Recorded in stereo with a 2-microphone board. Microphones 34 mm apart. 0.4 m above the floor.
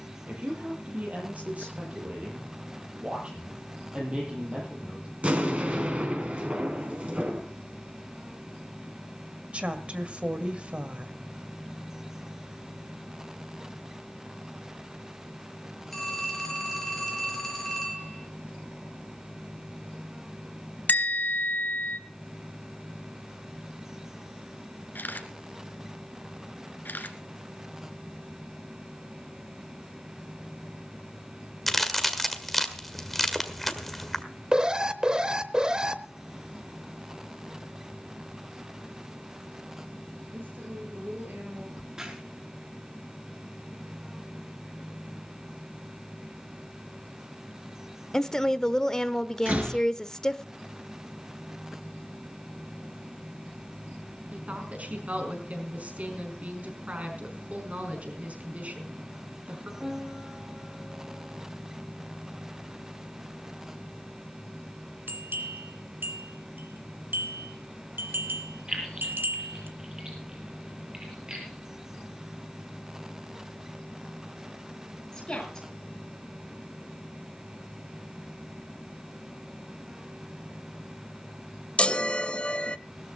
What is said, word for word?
If you have to be endlessly speculating, watching, and making mental notes. Chapter forty-five. Instantly, the little animal began a series of stiff... He thought that she felt with him the sting of being deprived of full knowledge of his condition. The purpose... Scat.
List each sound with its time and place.
0.3 s a woman speaking: 50° right (ahead or behind), 8 m; by 5.1 s 30° right (ahead or behind), 11 m
5.2 s an explosion: 40° right (ahead or behind), 4.5 m
9.5 s a woman speaking: 35° right (ahead or behind), 1.9 m
15.9 s a phone ringing: 5° left (ahead or behind), 5.5 m
20.9 s a bell: 55° left (ahead or behind), 3 m
24.9 s a camera shutter: 70° left (ahead or behind), 1.6 m
31.7 s a crack: 5° left (ahead or behind), 1.6 m
34.5 s an alarm: 25° right (ahead or behind), 0.7 m
40.3 s a woman speaking: 65° right (ahead or behind), 7 m
41.8 s a crack: 20° right (ahead or behind), 4 m
48.1 s a woman speaking: 15° left (ahead or behind), 0.8 m
49.5 s a door slam: 50° right (ahead or behind), 4.5 m
54.3 s a woman speaking: 45° right (ahead or behind), 5 m
59.8 s a piano: 40° right (ahead or behind), 8.5 m
65.1 s a bell: 80° right, 2 m
68.7 s keys jangling: 20° right (ahead or behind), 6.5 m
75.1 s a woman speaking: 15° left (ahead or behind), 8 m
81.8 s a chime: 35° left (ahead or behind), 0.6 m